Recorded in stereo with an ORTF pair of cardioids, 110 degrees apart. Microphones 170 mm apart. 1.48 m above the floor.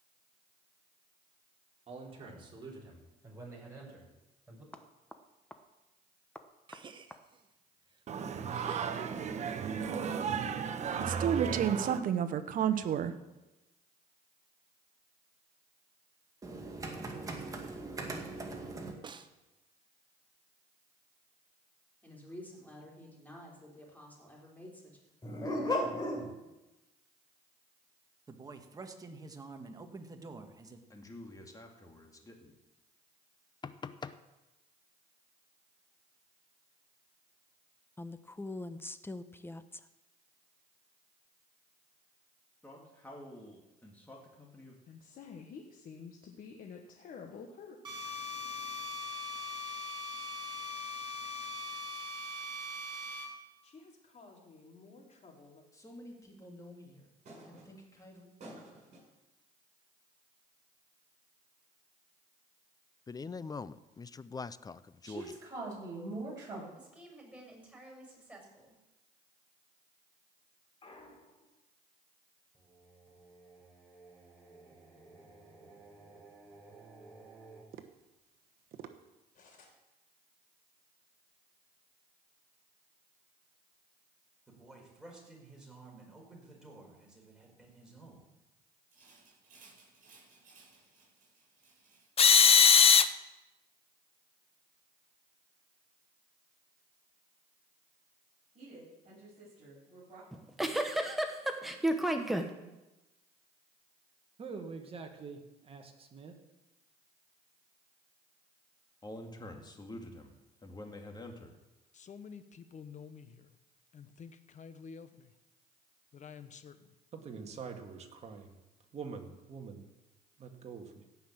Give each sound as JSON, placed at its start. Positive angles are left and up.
{"t": 1.9, "sound": "a man speaking", "azimuth_deg": -40, "distance_m": 3.5}
{"t": 4.7, "sound": "knocking", "azimuth_deg": 5, "distance_m": 1.0}
{"t": 6.7, "sound": "a gasp", "azimuth_deg": -30, "distance_m": 1.0}
{"t": 8.1, "sound": "singing", "azimuth_deg": -45, "distance_m": 1.1}
{"t": 11.0, "sound": "a woman speaking", "azimuth_deg": -55, "distance_m": 1.1}
{"t": 16.4, "sound": "typing on a keyboard", "azimuth_deg": -20, "distance_m": 2.0}
{"t": 19.0, "sound": "a snare drum", "azimuth_deg": -30, "distance_m": 0.8}
{"t": 22.0, "sound": "a woman speaking", "azimuth_deg": 10, "distance_m": 4.5}
{"t": 25.2, "sound": "a dog barking", "azimuth_deg": 25, "distance_m": 3.0}
{"t": 28.3, "sound": "a man speaking", "azimuth_deg": -20, "distance_m": 1.6}
{"t": 30.9, "sound": "a man speaking", "azimuth_deg": 20, "distance_m": 2.5}
{"t": 33.6, "sound": "knocking", "azimuth_deg": 25, "distance_m": 0.6}
{"t": 38.0, "sound": "a woman speaking", "azimuth_deg": 15, "distance_m": 0.8}
{"t": 42.6, "sound": "a man speaking", "azimuth_deg": 10, "distance_m": 2.5}
{"t": 44.9, "sound": "a woman speaking", "azimuth_deg": 60, "distance_m": 1.5}
{"t": 47.9, "sound": "a drill", "azimuth_deg": -25, "distance_m": 6.5}
{"t": 53.6, "sound": "a woman speaking", "azimuth_deg": 40, "distance_m": 3.0}
{"t": 55.7, "sound": "a man speaking", "azimuth_deg": 20, "distance_m": 3.5}
{"t": 57.2, "sound": "a thud", "azimuth_deg": -45, "distance_m": 8.0}
{"t": 63.1, "sound": "a man speaking", "azimuth_deg": 25, "distance_m": 0.5}
{"t": 65.0, "sound": "a woman speaking", "azimuth_deg": -20, "distance_m": 8.5}
{"t": 66.8, "sound": "a woman speaking", "azimuth_deg": -10, "distance_m": 6.5}
{"t": 70.8, "sound": "a clunk", "azimuth_deg": 30, "distance_m": 3.5}
{"t": 72.5, "sound": "singing", "azimuth_deg": -5, "distance_m": 4.0}
{"t": 77.7, "sound": "tapping", "azimuth_deg": -60, "distance_m": 1.2}
{"t": 79.3, "sound": "cutlery clinking", "azimuth_deg": 55, "distance_m": 3.5}
{"t": 84.5, "sound": "a man speaking", "azimuth_deg": -5, "distance_m": 5.0}
{"t": 88.9, "sound": "a rattle", "azimuth_deg": -55, "distance_m": 7.5}
{"t": 92.2, "sound": "a drill", "azimuth_deg": 35, "distance_m": 0.6}
{"t": 98.5, "sound": "a woman speaking", "azimuth_deg": -40, "distance_m": 7.5}
{"t": 100.3, "sound": "a giggle", "azimuth_deg": 0, "distance_m": 1.2}
{"t": 104.4, "sound": "a man speaking", "azimuth_deg": -35, "distance_m": 1.9}
{"t": 109.0, "sound": "a man speaking", "azimuth_deg": 25, "distance_m": 2.0}
{"t": 111.9, "sound": "a man speaking", "azimuth_deg": 45, "distance_m": 1.1}
{"t": 117.1, "sound": "a man speaking", "azimuth_deg": -40, "distance_m": 2.0}